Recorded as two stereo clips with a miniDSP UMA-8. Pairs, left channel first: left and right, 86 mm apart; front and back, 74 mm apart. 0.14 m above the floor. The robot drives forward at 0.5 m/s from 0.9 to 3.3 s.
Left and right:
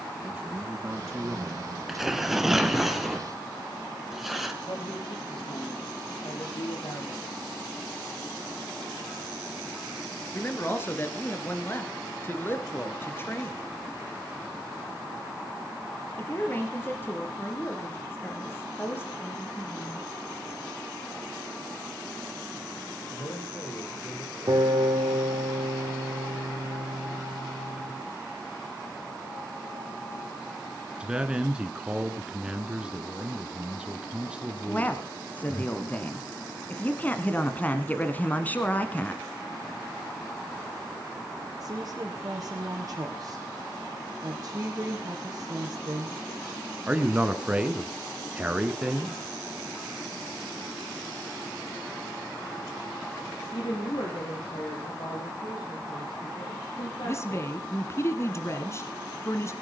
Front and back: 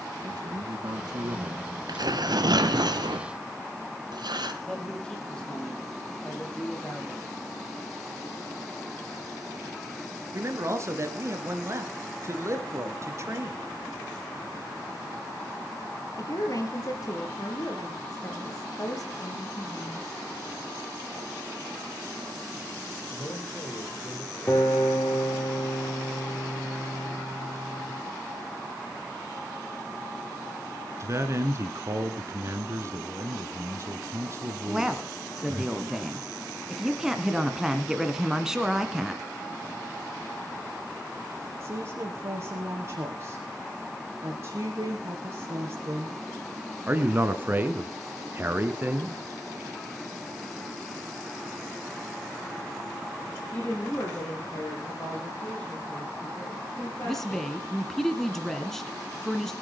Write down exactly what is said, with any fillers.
Remember also that we have one left to live for, to train. If your arrangements at tour are your arrangements, Ernest, host and companion. To that end, he called the commanders that were in with him to a council of war. Well, said the old dame, if you can't hit on a plan to get rid of him, I'm sure I can't. Seriously, false and long choice. Are you not afraid of hairy things? Even you are getting tired with all your patients, I see. This bay, repeatedly dredged, furnished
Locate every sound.
0.2 s a man speaking: 155° right, 4 m; by 2.9 s 160° right, 4.5 m
1.9 s tearing paper: 175° right, 1.1 m; by 4.5 s straight behind, 1.7 m
4.6 s a man speaking: 80° left, 6 m
10.3 s a man speaking: 145° left, 2 m
16.2 s a woman speaking: 30° left, 3.5 m
23.1 s a man speaking: 45° left, 9 m
24.5 s a guitar: 50° right, 4.5 m
31.0 s a man speaking: 165° right, 1.5 m
34.7 s a man speaking: 110° left, 1.3 m
41.6 s a woman speaking: 135° right, 3 m
46.9 s a man speaking: 155° right, 1.3 m
53.5 s a woman speaking: 65° left, 4.5 m
57.0 s a woman speaking: 85° left, 1.5 m